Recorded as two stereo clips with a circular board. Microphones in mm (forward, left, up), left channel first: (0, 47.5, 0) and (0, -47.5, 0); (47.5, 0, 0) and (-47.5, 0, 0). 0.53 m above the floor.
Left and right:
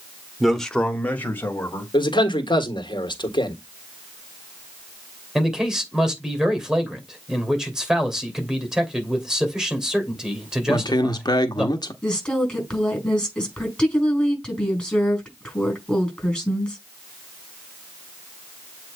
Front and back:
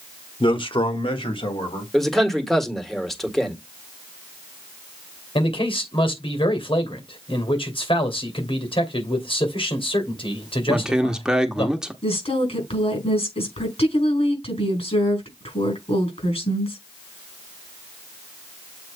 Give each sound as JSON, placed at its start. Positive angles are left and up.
{"t": 0.4, "sound": "a man speaking", "azimuth_deg": -5, "distance_m": 1.2}
{"t": 1.9, "sound": "a man speaking", "azimuth_deg": 85, "distance_m": 1.8}
{"t": 5.3, "sound": "a man speaking", "azimuth_deg": -5, "distance_m": 2.5}
{"t": 10.7, "sound": "a man speaking", "azimuth_deg": 100, "distance_m": 1.1}
{"t": 12.0, "sound": "a woman speaking", "azimuth_deg": 5, "distance_m": 5.5}